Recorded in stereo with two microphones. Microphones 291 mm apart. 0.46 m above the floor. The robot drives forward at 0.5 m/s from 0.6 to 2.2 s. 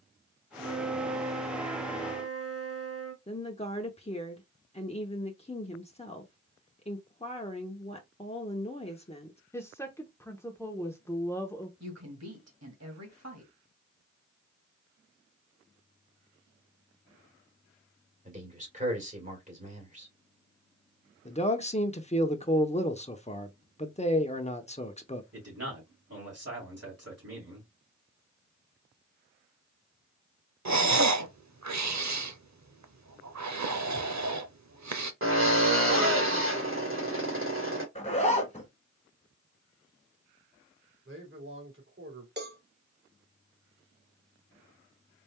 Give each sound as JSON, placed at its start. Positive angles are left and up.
{"t": 0.6, "sound": "a flute", "side_deg": -60, "distance_m": 0.9}
{"t": 3.3, "sound": "a woman speaking", "side_deg": 20, "distance_m": 0.7}
{"t": 9.5, "sound": "a woman speaking", "side_deg": 10, "distance_m": 0.8}
{"t": 11.8, "sound": "a woman speaking", "side_deg": -65, "distance_m": 2.0}
{"t": 18.2, "sound": "a man speaking", "side_deg": -30, "distance_m": 2.0}
{"t": 21.2, "sound": "a man speaking", "side_deg": 25, "distance_m": 0.7}
{"t": 25.3, "sound": "a man speaking", "side_deg": -60, "distance_m": 3.0}
{"t": 30.6, "sound": "breathing", "side_deg": -80, "distance_m": 0.6}
{"t": 35.2, "sound": "a drill", "side_deg": -50, "distance_m": 2.0}
{"t": 38.0, "sound": "a zipper", "side_deg": 25, "distance_m": 1.4}
{"t": 41.0, "sound": "a man speaking", "side_deg": -45, "distance_m": 2.0}
{"t": 42.4, "sound": "a cowbell", "side_deg": -40, "distance_m": 1.6}